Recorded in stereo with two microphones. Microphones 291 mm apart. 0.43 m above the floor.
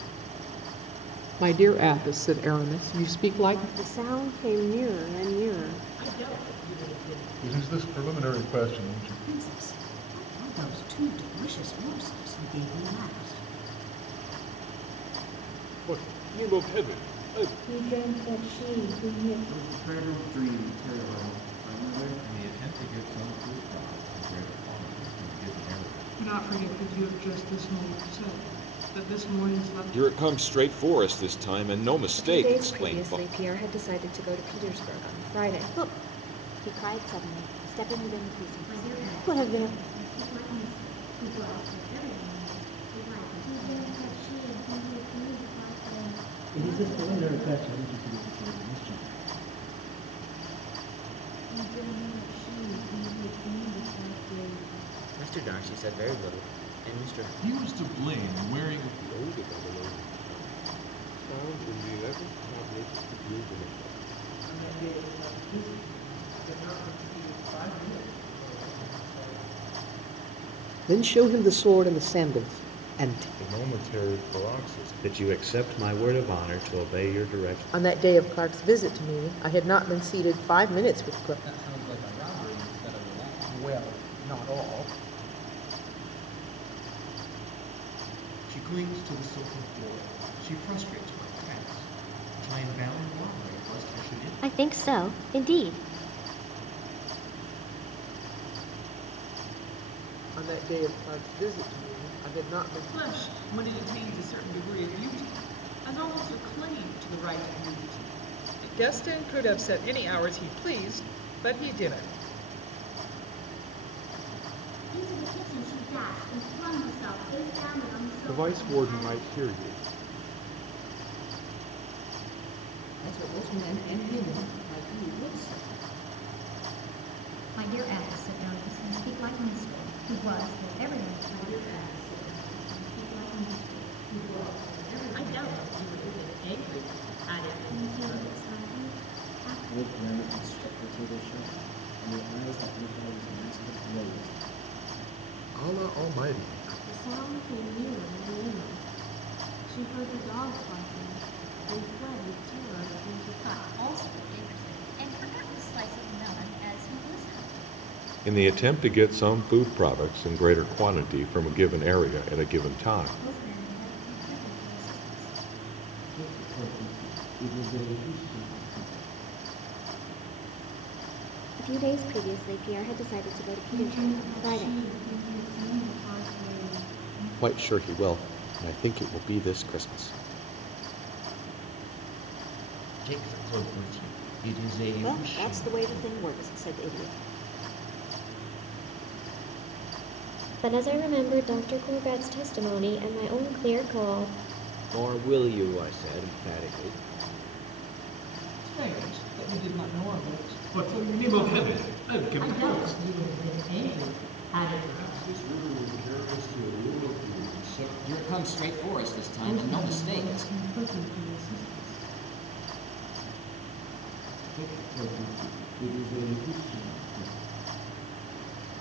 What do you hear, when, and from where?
1.4 s a woman speaking: 30° right (ahead or behind), 1.1 m; by 3.7 s 25° left (ahead or behind), 1.2 m
3.8 s a woman speaking: 10° right (ahead or behind), 0.9 m
6.0 s a woman speaking: 55° left (ahead or behind), 6.5 m
7.4 s a man speaking: 5° left (ahead or behind), 2 m
9.2 s a woman speaking: 70° right (ahead or behind), 4 m
15.9 s a man speaking: 20° right (ahead or behind), 1.2 m
17.7 s a woman speaking: 25° left (ahead or behind), 2.5 m
19.5 s a man speaking: 60° right (ahead or behind), 5.5 m
22.2 s a man speaking: 35° right (ahead or behind), 2.5 m
26.2 s a woman speaking: 70° left (ahead or behind), 4 m
29.9 s a man speaking: 20° right (ahead or behind), 0.8 m
32.2 s a woman speaking: 35° right (ahead or behind), 1.7 m
35.8 s a woman speaking: 15° left (ahead or behind), 1.3 m
38.7 s a woman speaking: 45° right (ahead or behind), 5.5 m
43.5 s a woman speaking: 60° left (ahead or behind), 2.5 m
46.5 s a man speaking: 30° right (ahead or behind), 4 m
51.5 s a woman speaking: 45° left (ahead or behind), 7.5 m
55.2 s a man speaking: 45° right (ahead or behind), 1.5 m
57.4 s a man speaking: 55° right (ahead or behind), 2.5 m
59.0 s a man speaking: 30° left (ahead or behind), 1.2 m
64.5 s a woman speaking: 80° left, 7 m
70.9 s a man speaking: 20° right (ahead or behind), 0.8 m
73.4 s a man speaking: 30° left (ahead or behind), 1.9 m
75.0 s a man speaking: 30° right (ahead or behind), 1.1 m
77.7 s a woman speaking: 15° left (ahead or behind), 0.9 m
81.5 s a man speaking: 15° right (ahead or behind), 6 m
83.4 s a woman speaking: 10° right (ahead or behind), 2.5 m
88.5 s a man speaking: 40° right (ahead or behind), 4 m
94.4 s a woman speaking: 5° left (ahead or behind), 0.9 m
100.4 s a woman speaking: 15° right (ahead or behind), 1.4 m
102.9 s a woman speaking: 65° left (ahead or behind), 5 m
108.8 s a woman speaking: 45° left (ahead or behind), 1.4 m
114.9 s a woman speaking: 65° left (ahead or behind), 5 m
118.3 s a man speaking: 15° right (ahead or behind), 0.9 m
123.0 s a man speaking: 50° left (ahead or behind), 6.5 m
127.6 s a woman speaking: 60° right (ahead or behind), 2.5 m
131.3 s a woman speaking: 50° left (ahead or behind), 7.5 m
135.1 s a woman speaking: 50° left (ahead or behind), 7 m
137.7 s a woman speaking: 40° right (ahead or behind), 6.5 m
139.7 s a man speaking: 45° left (ahead or behind), 8.5 m
145.6 s a man speaking: 55° right (ahead or behind), 1.6 m
146.9 s a woman speaking: 15° left (ahead or behind), 4 m
153.4 s a woman speaking: 30° right (ahead or behind), 3.5 m
158.2 s a man speaking: 25° right (ahead or behind), 1.0 m
163.2 s a woman speaking: 80° left, 6.5 m
166.1 s a man speaking: 10° left (ahead or behind), 4 m
171.6 s a woman speaking: 25° left (ahead or behind), 1.0 m
173.7 s a woman speaking: 70° right (ahead or behind), 5 m
177.4 s a man speaking: 20° left (ahead or behind), 0.9 m
183.1 s a man speaking: 60° left (ahead or behind), 2.0 m
185.0 s a woman speaking: 25° left (ahead or behind), 1.4 m
190.6 s a woman speaking: 20° right (ahead or behind), 1.3 m
194.9 s a man speaking: 20° right (ahead or behind), 0.9 m
198.7 s a woman speaking: 20° right (ahead or behind), 3.5 m
200.7 s a man speaking: 50° left (ahead or behind), 4.5 m
202.4 s a woman speaking: 55° right (ahead or behind), 4 m
204.9 s a man speaking: 65° right (ahead or behind), 8.5 m
208.1 s a man speaking: 20° left (ahead or behind), 3.5 m
209.4 s a woman speaking: 10° right (ahead or behind), 4.5 m
214.5 s a man speaking: 10° right (ahead or behind), 4.5 m